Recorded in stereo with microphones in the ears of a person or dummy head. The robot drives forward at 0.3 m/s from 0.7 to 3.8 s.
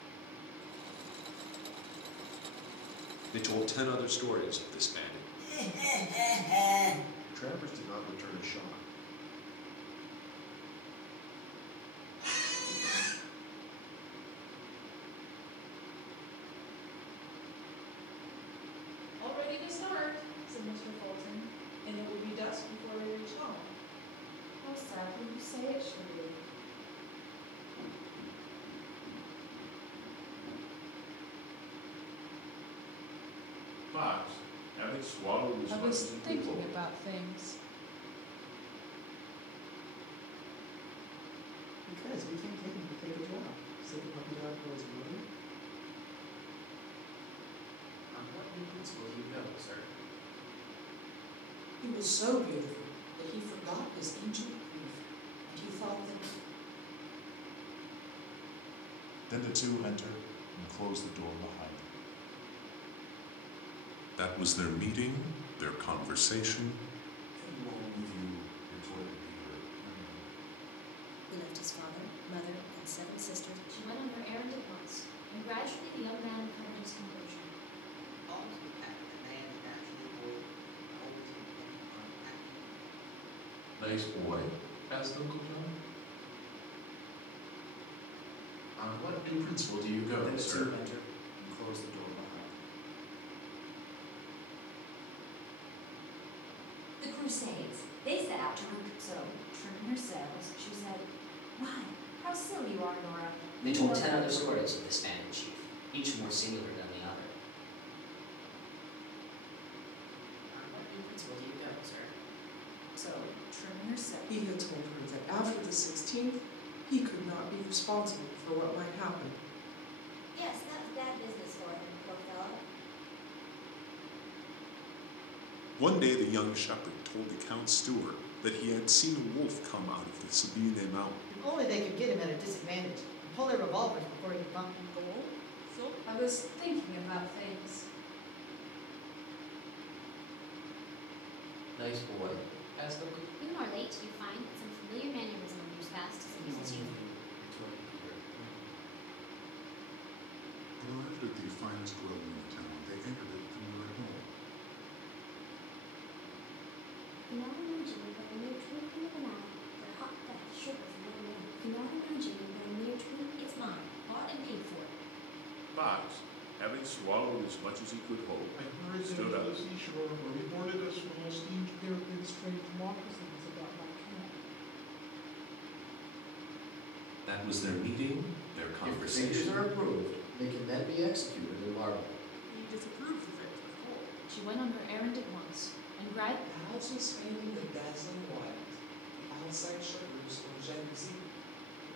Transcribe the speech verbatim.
They told ten other stories of this bandit. Trappers did not return a shot. All ready to start, said Mister Fulton, and it will be dusk before we reach home. How sad would you say it should be? Fox, having swallowed his I was thinking before. about things. Because we can't take him to take a job. So the puppy dog was moving. On what movements will you go, sir? He was so beautiful that he forgot his ancient grief, and he thought that... Then the two entered and closed the door behind them. That was their meeting, their conversation. Came along with you, retorted Peter. We left his father, mother, and seven sisters. She went on her errand at once, and gradually the young man recovered his composure. All to the fact that man naturally boiled, always dependent on acting. Nice boy, asked Uncle John. On what due principle do you go, then sir? Then the two entered and closed the door behind them. The Crusades. They set out to root so, trimming her sails, she said, "Why, how silly you are, Nora." They told ten other stories of this bandit chief, each more singular than the other. On what new principle do you go, sir? So, trimming her sails. He had told her that after the sixteenth, he could not be responsible for what might happen. Yes, that was bad business for him, poor fellow. One day the young shepherd told the Count's steward that he had seen a wolf come out of the Sabine Mountain. If only they could get him at a disadvantage and pull their revolvers before he bumped in gold. So I was thinking about things. Nice boy, asked Uncle. You are late, you find that some familiar mannerism of yours fast as it uses you. Arrived at the finest grove in the town, they entered it from their home. Cannot imagine that a mere twinkling of an eye, their hot breath sugar from one man. Cannot imagine that a mere twinkling is mine, bought and paid for. Fox, having swallowed as much as he could hold, I hurried stood up to the seashore where we boarded us from all steamed. There have been strange moccasins about my camp. That was their meeting, their conversation. If the figures are approved, they can then be executed in marble. He disapproved of it, of course. She went on her errand at once, and right. The house was painted in dazzling white. The outside shutters were Jean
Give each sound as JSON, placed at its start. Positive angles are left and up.
{"t": 3.3, "sound": "a man speaking", "side_deg": 70, "distance_m": 0.8}
{"t": 5.4, "sound": "laughter", "side_deg": 40, "distance_m": 1.2}
{"t": 7.3, "sound": "a man speaking", "side_deg": 15, "distance_m": 0.6}
{"t": 12.2, "sound": "a squeak", "side_deg": -35, "distance_m": 1.6}
{"t": 19.2, "sound": "a woman speaking", "side_deg": 35, "distance_m": 1.7}
{"t": 24.6, "sound": "a woman speaking", "side_deg": 25, "distance_m": 1.5}
{"t": 27.8, "sound": "tapping", "side_deg": -15, "distance_m": 1.5}
{"t": 33.9, "sound": "a man speaking", "side_deg": -35, "distance_m": 1.8}
{"t": 35.7, "sound": "a woman speaking", "side_deg": -20, "distance_m": 0.6}
{"t": 41.9, "sound": "a man speaking", "side_deg": 5, "distance_m": 1.0}
{"t": 48.1, "sound": "a man speaking", "side_deg": -20, "distance_m": 1.3}
{"t": 51.8, "sound": "a woman speaking", "side_deg": -45, "distance_m": 1.1}
{"t": 56.2, "sound": "a snare drum", "side_deg": -5, "distance_m": 1.6}
{"t": 59.3, "sound": "a man speaking", "side_deg": 45, "distance_m": 0.7}
{"t": 64.2, "sound": "a man speaking", "side_deg": 80, "distance_m": 0.6}
{"t": 67.4, "sound": "a man speaking", "side_deg": -20, "distance_m": 1.3}
{"t": 71.3, "sound": "a woman speaking", "side_deg": 60, "distance_m": 0.6}
{"t": 73.7, "sound": "a woman speaking", "side_deg": 30, "distance_m": 1.6}
{"t": 78.3, "sound": "a man speaking", "side_deg": -30, "distance_m": 1.3}
{"t": 83.8, "sound": "a man speaking", "side_deg": 20, "distance_m": 1.4}
{"t": 88.8, "sound": "a man speaking", "side_deg": 15, "distance_m": 1.8}
{"t": 90.2, "sound": "a man speaking", "side_deg": 50, "distance_m": 0.9}
{"t": 97.0, "sound": "a woman speaking", "side_deg": -10, "distance_m": 1.8}
{"t": 99.0, "sound": "a woman speaking", "side_deg": 5, "distance_m": 1.7}
{"t": 103.6, "sound": "a man speaking", "side_deg": 20, "distance_m": 1.9}
{"t": 110.5, "sound": "a man speaking", "side_deg": -30, "distance_m": 1.1}
{"t": 113.0, "sound": "a woman speaking", "side_deg": 70, "distance_m": 0.9}
{"t": 114.3, "sound": "a woman speaking", "side_deg": 65, "distance_m": 1.0}
{"t": 120.3, "sound": "a woman speaking", "side_deg": 30, "distance_m": 1.5}
{"t": 125.8, "sound": "a man speaking", "side_deg": 80, "distance_m": 0.5}
{"t": 131.3, "sound": "a man speaking", "side_deg": -5, "distance_m": 0.9}
{"t": 134.7, "sound": "a woman speaking", "side_deg": -50, "distance_m": 0.7}
{"t": 136.1, "sound": "a woman speaking", "side_deg": 40, "distance_m": 1.5}
{"t": 141.8, "sound": "a man speaking", "side_deg": -30, "distance_m": 1.3}
{"t": 143.4, "sound": "a woman speaking", "side_deg": 0, "distance_m": 1.0}
{"t": 146.3, "sound": "a man speaking", "side_deg": 10, "distance_m": 2.5}
{"t": 150.8, "sound": "a man speaking", "side_deg": -70, "distance_m": 0.8}
{"t": 157.2, "sound": "a woman speaking", "side_deg": -5, "distance_m": 0.7}
{"t": 161.5, "sound": "a woman speaking", "side_deg": 75, "distance_m": 0.9}
{"t": 163.4, "sound": "a woman speaking", "side_deg": 60, "distance_m": 1.3}
{"t": 165.8, "sound": "a man speaking", "side_deg": -65, "distance_m": 0.6}
{"t": 168.6, "sound": "a man speaking", "side_deg": -5, "distance_m": 1.1}
{"t": 171.8, "sound": "a woman speaking", "side_deg": 5, "distance_m": 0.8}
{"t": 177.3, "sound": "a man speaking", "side_deg": -30, "distance_m": 0.9}
{"t": 178.8, "sound": "a man speaking", "side_deg": -5, "distance_m": 1.4}
{"t": 182.5, "sound": "a woman speaking", "side_deg": 85, "distance_m": 0.8}
{"t": 184.3, "sound": "a woman speaking", "side_deg": 25, "distance_m": 0.8}
{"t": 186.4, "sound": "a woman speaking", "side_deg": -20, "distance_m": 1.9}